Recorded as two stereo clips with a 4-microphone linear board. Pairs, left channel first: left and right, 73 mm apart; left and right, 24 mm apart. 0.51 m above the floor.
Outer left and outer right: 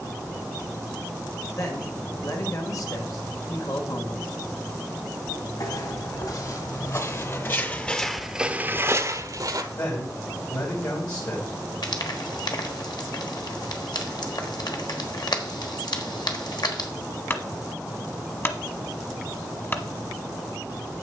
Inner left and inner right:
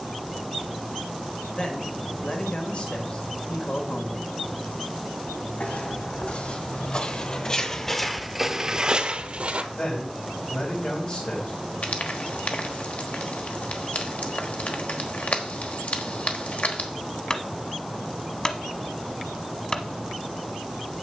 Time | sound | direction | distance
1.5 | a man speaking | 50° left (ahead or behind) | 1.6 m
5.6 | footsteps | 60° left (ahead or behind) | 1.6 m
9.7 | a man speaking | 55° left (ahead or behind) | 2.5 m
11.8 | frying | 70° left (ahead or behind) | 1.2 m
17.3 | a clunk | 35° left (ahead or behind) | 0.9 m